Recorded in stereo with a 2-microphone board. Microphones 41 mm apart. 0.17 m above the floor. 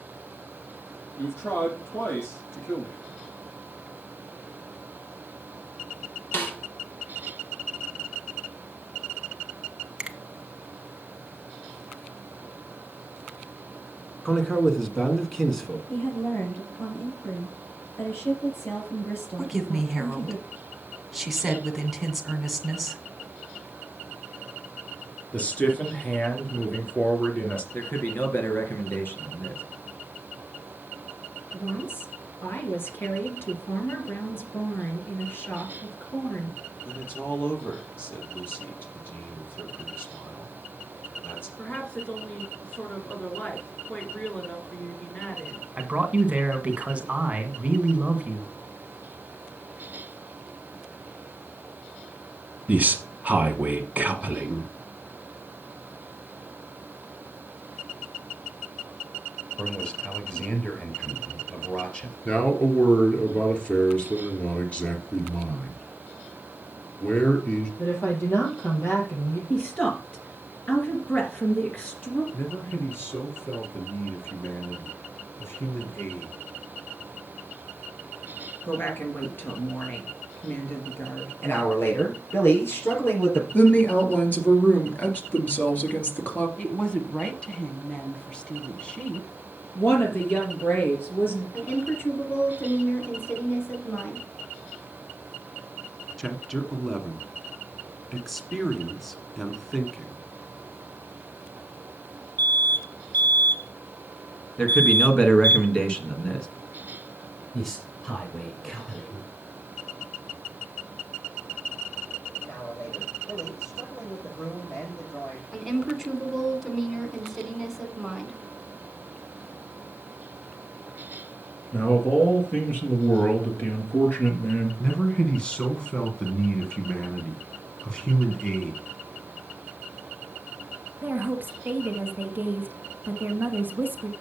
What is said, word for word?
You've tried twice to kill me. Connachar with his band of kinsfolk. He had learned upon inquiry that a ship would sail from Bristol. Forgive me, Harold, she said with intense earnestness. The stiffened hand moving forward in a... There could be no better recommendation than this. Once, I was carried to Farmer Brown's barn in a shock of corn. When it's all over, said Lucy to the Dean with her pretty smile. That's... Perhaps it's only a sort of other life, quite real enough for you to be mad in. I brought you there because I really love you. This highway coupling. Was Alexander and Company of Rochester. Now a word about affairs that are not exactly mine. Where is... But if I do not come back and he stopped, out of breath from the extreme... Never had he so felt the need of humanity, of human aid. Go back and wait till morning, commanded the guard. An hour later, Billy, struggling with the... Then the outlines of a room etched themselves against the cloud. It wasn't right to hang men for stealing sheep. One of the young braves was an imperturbable demeanor and steadiness of mind. Chapter eleven. Experience and Thinking. There could be no better recommendation than this. This highway coupling. An hour later, Billy, struggling with the broom and the droid. An imperturbable demeanor and steadiness of mind. Now, of all things in the world that the unfortunate man... Never had he so felt the need of humanity, of human aid. Their hopes faded as they gazed, but their mothers whispered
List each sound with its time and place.
1.2 s a man speaking: 65° left (ahead or behind), 5.5 m
6.3 s a snare drum: 55° left (ahead or behind), 3 m
10.0 s a finger snap: 20° right (ahead or behind), 1.0 m
14.2 s a man speaking: 10° left (ahead or behind), 1.6 m
15.9 s a woman speaking: 65° left (ahead or behind), 4 m
19.4 s a woman speaking: centre (ahead or behind), 1.8 m
25.3 s a man speaking: 35° left (ahead or behind), 2.5 m
27.7 s a man speaking: 60° left (ahead or behind), 2.5 m
31.5 s a woman speaking: 65° left (ahead or behind), 2.5 m
36.9 s a man speaking: 55° left (ahead or behind), 3.5 m
41.6 s a woman speaking: 30° left (ahead or behind), 2.5 m
45.8 s a man speaking: 30° right (ahead or behind), 1.7 m
52.7 s a man speaking: 35° right (ahead or behind), 1.1 m
59.6 s a man speaking: 30° left (ahead or behind), 3 m
62.2 s a man speaking: 35° left (ahead or behind), 3 m
67.8 s a woman speaking: 70° left (ahead or behind), 4.5 m
69.5 s a woman speaking: 40° left (ahead or behind), 2 m
72.3 s a man speaking: 65° left (ahead or behind), 4 m
78.6 s a woman speaking: 55° left (ahead or behind), 3.5 m
81.4 s a man speaking: 70° left (ahead or behind), 3.5 m
83.5 s a woman speaking: 40° left (ahead or behind), 2.5 m
86.6 s a woman speaking: 25° left (ahead or behind), 1.5 m
89.8 s a woman speaking: 60° left (ahead or behind), 5 m
91.5 s a woman speaking: 60° left (ahead or behind), 3 m
96.2 s a man speaking: 5° left (ahead or behind), 1.6 m
102.4 s an alarm: 55° left (ahead or behind), 1.5 m
104.6 s a man speaking: 25° left (ahead or behind), 1.8 m
107.5 s a man speaking: 20° left (ahead or behind), 2.5 m
112.4 s a man speaking: 75° left (ahead or behind), 6.5 m
115.5 s a woman speaking: centre (ahead or behind), 2 m
121.7 s a man speaking: 50° left (ahead or behind), 3 m
124.8 s a man speaking: 25° left (ahead or behind), 1.7 m
131.0 s a woman speaking: 50° right (ahead or behind), 1.5 m